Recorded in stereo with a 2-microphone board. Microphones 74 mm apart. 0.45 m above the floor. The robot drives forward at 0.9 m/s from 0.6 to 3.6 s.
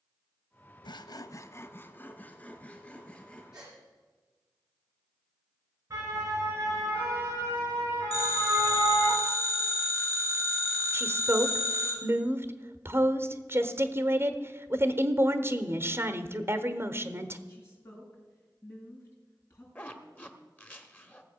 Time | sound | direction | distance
0.8 | sawing | 80° left | 0.5 m
3.5 | a gasp | 15° right (ahead or behind) | 8 m
5.9 | a siren | 40° right (ahead or behind) | 8.5 m
8.1 | a phone ringing | 50° right (ahead or behind) | 5.5 m
10.9 | a woman speaking | 35° right (ahead or behind) | 1.1 m
17.5 | a woman speaking | 35° left (ahead or behind) | 5 m
19.8 | a zipper | 25° left (ahead or behind) | 1.2 m